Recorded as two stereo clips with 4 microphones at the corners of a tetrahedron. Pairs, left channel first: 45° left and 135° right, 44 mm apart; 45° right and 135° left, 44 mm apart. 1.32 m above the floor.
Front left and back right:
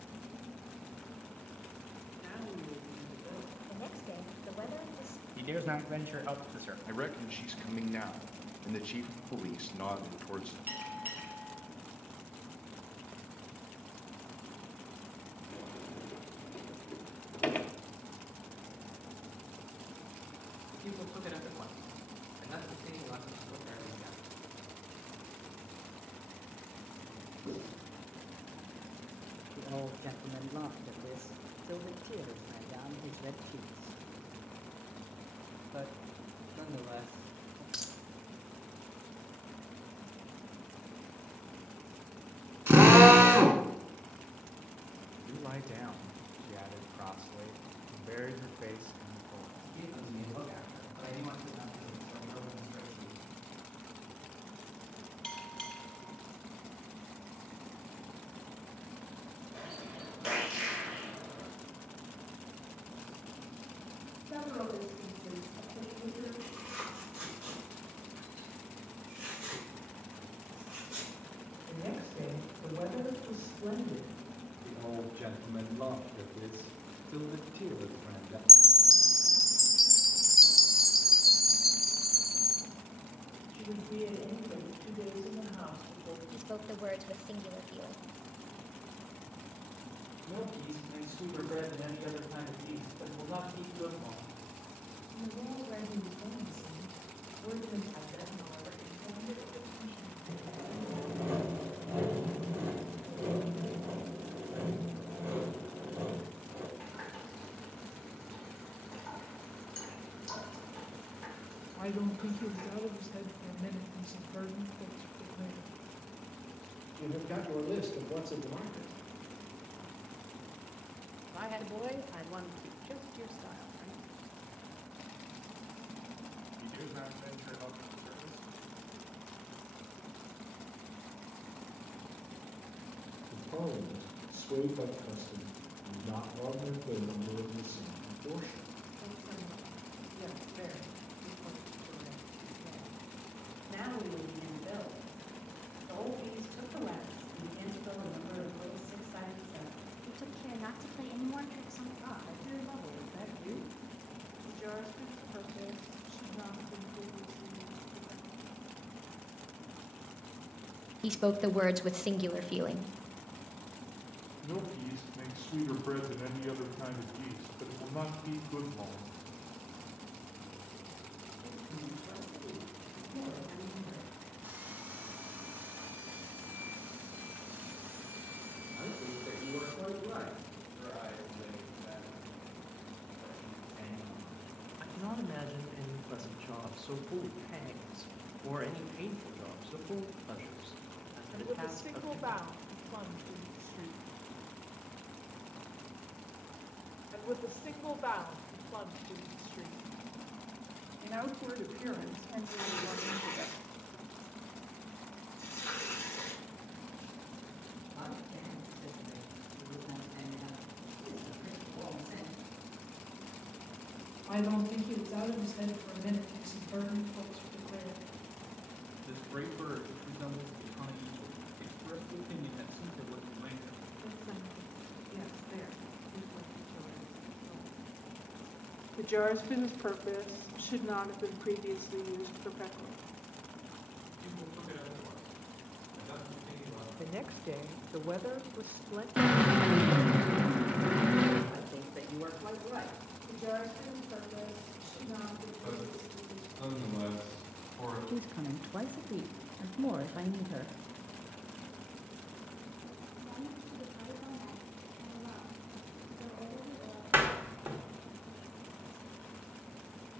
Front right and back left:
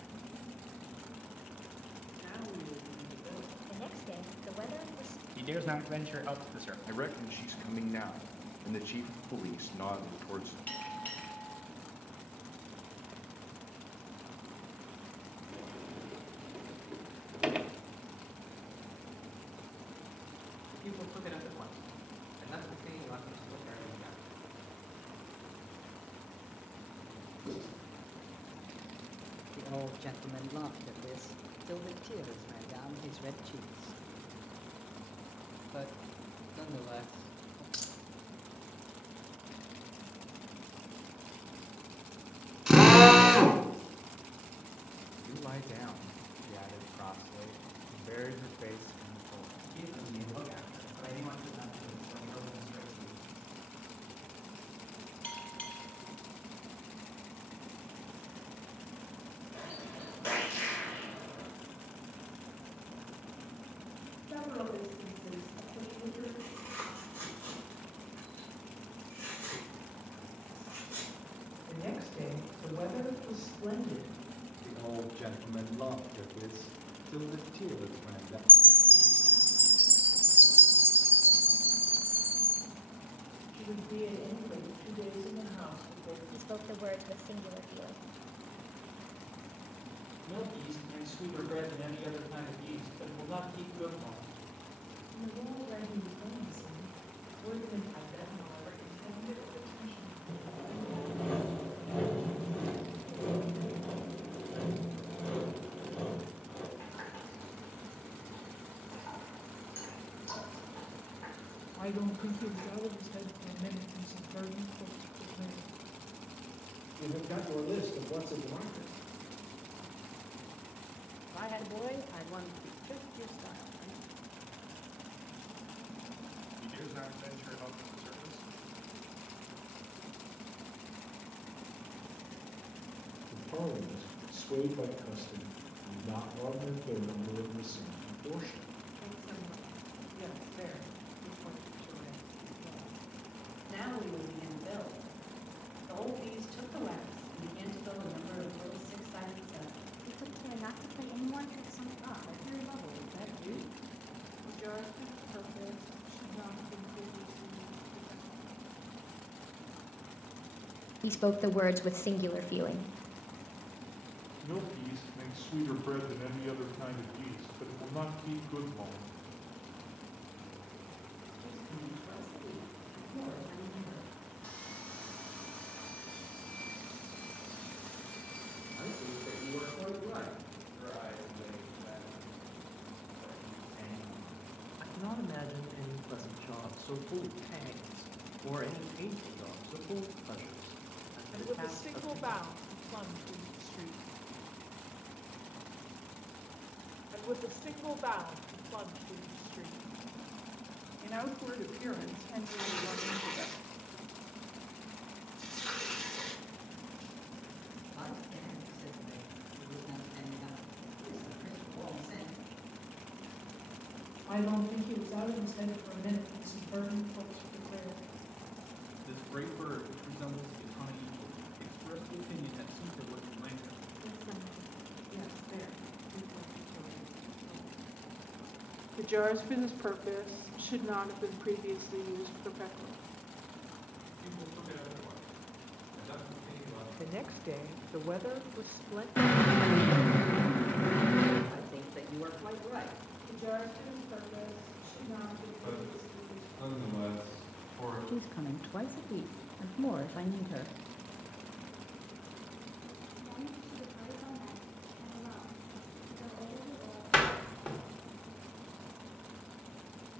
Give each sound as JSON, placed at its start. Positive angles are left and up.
{"t": 2.2, "sound": "a woman speaking", "azimuth_deg": -35, "distance_m": 2.0}
{"t": 3.7, "sound": "a woman speaking", "azimuth_deg": 30, "distance_m": 0.9}
{"t": 5.4, "sound": "a man speaking", "azimuth_deg": -170, "distance_m": 0.7}
{"t": 6.9, "sound": "a man speaking", "azimuth_deg": -20, "distance_m": 0.7}
{"t": 10.7, "sound": "a bell", "azimuth_deg": -100, "distance_m": 1.5}
{"t": 15.5, "sound": "a sliding door", "azimuth_deg": 65, "distance_m": 0.7}
{"t": 20.7, "sound": "a man speaking", "azimuth_deg": -70, "distance_m": 2.5}
{"t": 27.4, "sound": "writing", "azimuth_deg": -110, "distance_m": 5.0}
{"t": 29.6, "sound": "a man speaking", "azimuth_deg": -135, "distance_m": 0.7}
{"t": 35.7, "sound": "a man speaking", "azimuth_deg": -105, "distance_m": 0.7}
{"t": 37.7, "sound": "a dropped coin", "azimuth_deg": -85, "distance_m": 0.9}
{"t": 42.7, "sound": "a drill", "azimuth_deg": -140, "distance_m": 1.4}
{"t": 45.3, "sound": "a man speaking", "azimuth_deg": -75, "distance_m": 0.7}
{"t": 49.6, "sound": "a man speaking", "azimuth_deg": -110, "distance_m": 4.0}
{"t": 55.2, "sound": "a bell", "azimuth_deg": -20, "distance_m": 1.3}
{"t": 59.5, "sound": "a bird", "azimuth_deg": -60, "distance_m": 5.5}
{"t": 64.3, "sound": "a woman speaking", "azimuth_deg": -65, "distance_m": 3.0}
{"t": 66.4, "sound": "tearing paper", "azimuth_deg": -60, "distance_m": 5.0}
{"t": 71.7, "sound": "a woman speaking", "azimuth_deg": -110, "distance_m": 2.5}
{"t": 74.6, "sound": "a man speaking", "azimuth_deg": -100, "distance_m": 1.4}
{"t": 78.5, "sound": "a chime", "azimuth_deg": 140, "distance_m": 0.6}
{"t": 83.5, "sound": "a woman speaking", "azimuth_deg": -60, "distance_m": 3.5}
{"t": 86.3, "sound": "a woman speaking", "azimuth_deg": 155, "distance_m": 0.6}
{"t": 90.3, "sound": "a man speaking", "azimuth_deg": -120, "distance_m": 5.0}
{"t": 95.1, "sound": "a woman speaking", "azimuth_deg": -30, "distance_m": 3.5}
{"t": 97.9, "sound": "a woman speaking", "azimuth_deg": -95, "distance_m": 6.0}
{"t": 100.3, "sound": "sawing", "azimuth_deg": -105, "distance_m": 1.7}
{"t": 106.8, "sound": "a running tap", "azimuth_deg": -35, "distance_m": 5.0}
{"t": 111.8, "sound": "a woman speaking", "azimuth_deg": -15, "distance_m": 0.6}
{"t": 117.0, "sound": "a man speaking", "azimuth_deg": -40, "distance_m": 3.0}
{"t": 121.3, "sound": "a woman speaking", "azimuth_deg": -75, "distance_m": 0.7}
{"t": 126.6, "sound": "a man speaking", "azimuth_deg": -130, "distance_m": 1.5}
{"t": 133.3, "sound": "a man speaking", "azimuth_deg": -110, "distance_m": 1.9}
{"t": 139.0, "sound": "a woman speaking", "azimuth_deg": -100, "distance_m": 1.9}
{"t": 143.7, "sound": "a woman speaking", "azimuth_deg": -115, "distance_m": 2.5}
{"t": 150.1, "sound": "a woman speaking", "azimuth_deg": -35, "distance_m": 1.0}
{"t": 152.0, "sound": "a woman speaking", "azimuth_deg": -45, "distance_m": 1.0}
{"t": 154.5, "sound": "a woman speaking", "azimuth_deg": -35, "distance_m": 1.7}
{"t": 161.0, "sound": "a woman speaking", "azimuth_deg": -55, "distance_m": 0.5}
{"t": 164.4, "sound": "a man speaking", "azimuth_deg": -5, "distance_m": 1.1}
{"t": 171.4, "sound": "a woman speaking", "azimuth_deg": -90, "distance_m": 5.0}
{"t": 174.4, "sound": "sawing", "azimuth_deg": -95, "distance_m": 1.0}
{"t": 178.8, "sound": "a woman speaking", "azimuth_deg": -50, "distance_m": 2.5}
{"t": 180.8, "sound": "a man speaking", "azimuth_deg": -20, "distance_m": 3.0}
{"t": 184.8, "sound": "a woman speaking", "azimuth_deg": -55, "distance_m": 1.0}
{"t": 191.3, "sound": "a woman speaking", "azimuth_deg": -140, "distance_m": 0.8}
{"t": 197.1, "sound": "a woman speaking", "azimuth_deg": 90, "distance_m": 0.8}
{"t": 201.0, "sound": "a woman speaking", "azimuth_deg": -110, "distance_m": 1.0}
{"t": 202.4, "sound": "tearing paper", "azimuth_deg": 25, "distance_m": 0.8}
{"t": 207.9, "sound": "a man speaking", "azimuth_deg": -110, "distance_m": 5.0}
{"t": 214.3, "sound": "a woman speaking", "azimuth_deg": -20, "distance_m": 2.5}
{"t": 219.1, "sound": "a man speaking", "azimuth_deg": -95, "distance_m": 1.1}
{"t": 224.0, "sound": "a woman speaking", "azimuth_deg": -20, "distance_m": 1.6}
{"t": 229.0, "sound": "a woman speaking", "azimuth_deg": 85, "distance_m": 0.6}
{"t": 234.1, "sound": "a man speaking", "azimuth_deg": -70, "distance_m": 5.0}
{"t": 237.0, "sound": "a woman speaking", "azimuth_deg": 180, "distance_m": 0.5}
{"t": 239.2, "sound": "a drill", "azimuth_deg": -75, "distance_m": 1.2}
{"t": 241.5, "sound": "a woman speaking", "azimuth_deg": -120, "distance_m": 1.1}
{"t": 243.3, "sound": "a woman speaking", "azimuth_deg": -35, "distance_m": 6.0}
{"t": 245.6, "sound": "a man speaking", "azimuth_deg": -25, "distance_m": 4.5}
{"t": 248.1, "sound": "a woman speaking", "azimuth_deg": -90, "distance_m": 0.5}
{"t": 253.2, "sound": "a woman speaking", "azimuth_deg": -130, "distance_m": 2.0}
{"t": 257.1, "sound": "a door slam", "azimuth_deg": -110, "distance_m": 1.3}